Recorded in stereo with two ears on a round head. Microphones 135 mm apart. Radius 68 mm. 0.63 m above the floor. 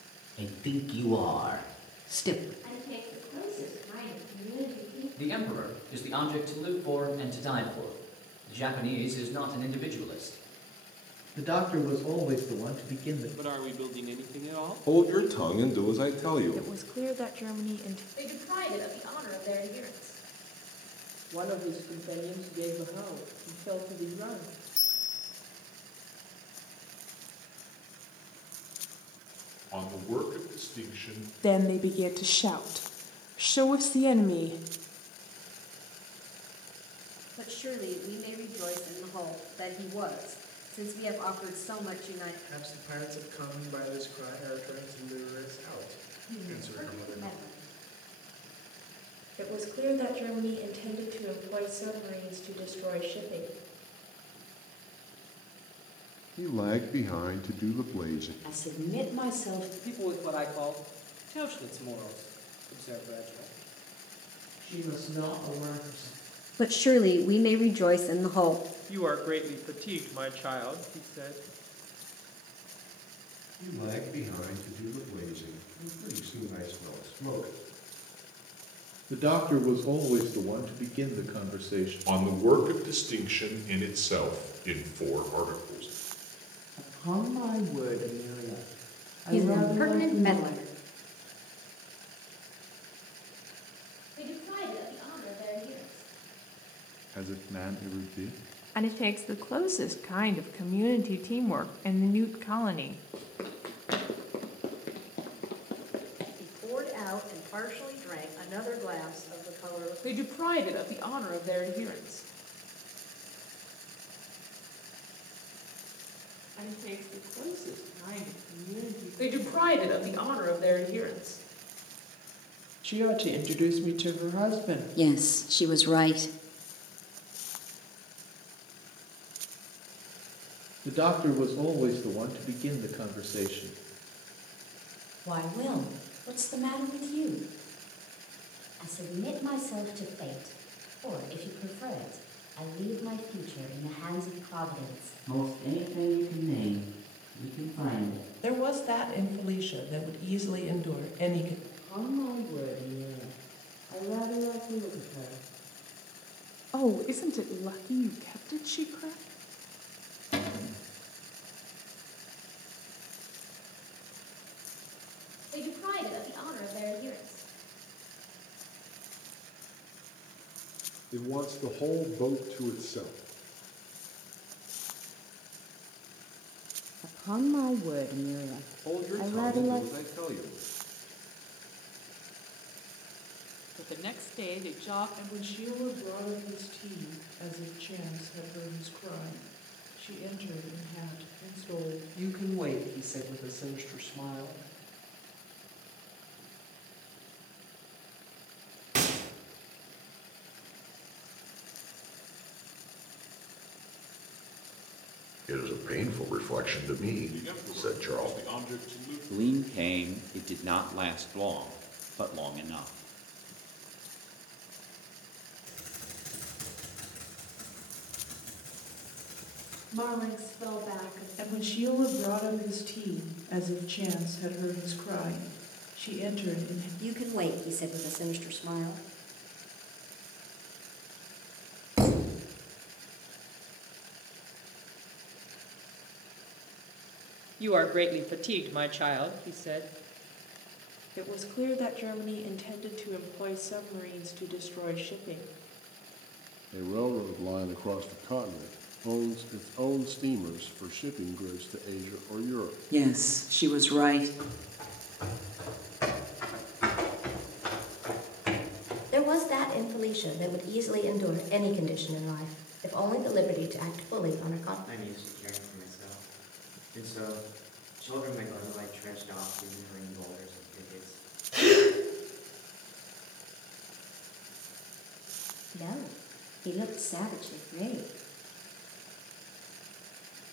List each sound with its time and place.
0.4 s a man speaking: 35° left (ahead or behind), 2.5 m; by 2.5 s 20° left (ahead or behind), 1.0 m
2.6 s a woman speaking: 20° left (ahead or behind), 6.5 m
5.2 s a man speaking: 20° left (ahead or behind), 5 m
11.3 s a man speaking: 10° left (ahead or behind), 4.5 m
13.4 s a man speaking: 40° right (ahead or behind), 0.9 m
14.9 s a man speaking: 25° left (ahead or behind), 1.1 m
16.6 s a woman speaking: centre (ahead or behind), 0.7 m
18.2 s a woman speaking: 65° left (ahead or behind), 3 m
21.3 s a woman speaking: 35° right (ahead or behind), 1.2 m
24.8 s a bell: 50° left (ahead or behind), 1.0 m
29.7 s a man speaking: 10° left (ahead or behind), 3.5 m
31.4 s a woman speaking: 30° left (ahead or behind), 0.7 m
37.4 s a woman speaking: 30° left (ahead or behind), 1.6 m
42.4 s a man speaking: 70° right (ahead or behind), 2 m
46.3 s a woman speaking: 30° left (ahead or behind), 5.5 m
49.4 s a woman speaking: 55° right (ahead or behind), 2.5 m
56.4 s a man speaking: 25° left (ahead or behind), 0.8 m
58.4 s a woman speaking: 50° left (ahead or behind), 2 m
59.8 s a man speaking: 45° left (ahead or behind), 1.8 m
64.6 s a woman speaking: 55° left (ahead or behind), 4 m
66.6 s a woman speaking: 25° left (ahead or behind), 0.5 m
68.9 s a woman speaking: 10° right (ahead or behind), 1.0 m
73.6 s a man speaking: 55° left (ahead or behind), 4 m
79.1 s a man speaking: 50° right (ahead or behind), 1.0 m
82.1 s a man speaking: 50° right (ahead or behind), 1.8 m
86.8 s a woman speaking: 20° right (ahead or behind), 3.5 m
89.3 s a woman speaking: 65° left (ahead or behind), 1.5 m
94.2 s a woman speaking: 40° left (ahead or behind), 4 m
97.1 s a man speaking: 10° right (ahead or behind), 0.6 m
98.8 s a woman speaking: 15° left (ahead or behind), 0.6 m
103.1 s running footsteps: 15° left (ahead or behind), 2.5 m; by 106.3 s 65° left (ahead or behind), 2.0 m
106.4 s a woman speaking: 5° left (ahead or behind), 2.5 m
110.0 s a woman speaking: 20° left (ahead or behind), 1.2 m
116.5 s a woman speaking: 30° right (ahead or behind), 2.5 m
119.2 s a woman speaking: 75° left (ahead or behind), 2.5 m
122.8 s a woman speaking: 40° right (ahead or behind), 1.4 m
125.0 s a woman speaking: 30° left (ahead or behind), 0.7 m
130.8 s a man speaking: 35° right (ahead or behind), 1.0 m
135.2 s a woman speaking: 35° left (ahead or behind), 2.5 m
138.8 s a woman speaking: 5° right (ahead or behind), 3.5 m
145.3 s a man speaking: 20° left (ahead or behind), 5.5 m
148.4 s a woman speaking: 50° left (ahead or behind), 1.9 m
151.6 s a woman speaking: 25° left (ahead or behind), 2 m
156.7 s a woman speaking: 20° left (ahead or behind), 0.8 m
160.3 s a cupboard door: 40° left (ahead or behind), 1.7 m
165.5 s a woman speaking: 25° left (ahead or behind), 3.5 m
171.1 s a man speaking: 35° left (ahead or behind), 1.0 m
177.0 s a woman speaking: 20° right (ahead or behind), 0.5 m
178.8 s a man speaking: 20° left (ahead or behind), 1.2 m
183.8 s a woman speaking: 35° left (ahead or behind), 0.8 m
185.2 s a woman speaking: 40° left (ahead or behind), 2 m
192.2 s a woman speaking: 10° right (ahead or behind), 3 m
198.9 s a gunshot: 50° right (ahead or behind), 1.0 m
205.5 s a man speaking: 10° right (ahead or behind), 1.5 m
207.3 s a man speaking: 40° left (ahead or behind), 1.6 m
209.3 s a man speaking: 45° right (ahead or behind), 0.7 m
215.7 s typing on a keyboard: 5° left (ahead or behind), 4.5 m
219.9 s a woman speaking: 20° left (ahead or behind), 6 m
221.4 s a woman speaking: 55° left (ahead or behind), 2.5 m
227.0 s a woman speaking: 55° right (ahead or behind), 1.6 m
232.0 s a thud: 20° right (ahead or behind), 1.1 m
237.6 s a woman speaking: 45° right (ahead or behind), 0.8 m
241.2 s a woman speaking: 50° left (ahead or behind), 1.1 m
246.7 s a man speaking: 30° right (ahead or behind), 0.7 m
252.9 s a woman speaking: 15° right (ahead or behind), 1.0 m
254.4 s running footsteps: 25° left (ahead or behind), 4.5 m; by 259.1 s 5° right (ahead or behind), 3 m
259.1 s a woman speaking: 70° left (ahead or behind), 2 m
264.9 s a man speaking: 40° left (ahead or behind), 6.5 m
271.5 s a gasp: centre (ahead or behind), 5.5 m
275.7 s a woman speaking: 30° left (ahead or behind), 1.0 m